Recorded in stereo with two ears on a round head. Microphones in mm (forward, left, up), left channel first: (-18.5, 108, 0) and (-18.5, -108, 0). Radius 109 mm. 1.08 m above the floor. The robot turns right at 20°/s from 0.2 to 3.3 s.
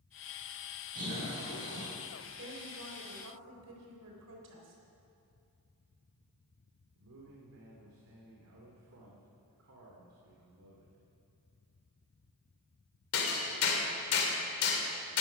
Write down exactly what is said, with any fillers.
Moving van was standing out in front. The car must be unloaded.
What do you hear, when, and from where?
0.9 s a bird: 35° right (ahead or behind), 7.5 m; by 1.9 s 55° right (ahead or behind), 7.5 m
2.4 s a woman speaking: 60° right (ahead or behind), 3.5 m; by 4.8 s 80° right, 3.5 m
7.0 s a man speaking: 65° right (ahead or behind), 2.5 m
13.1 s hammering: 70° left (ahead or behind), 2.5 m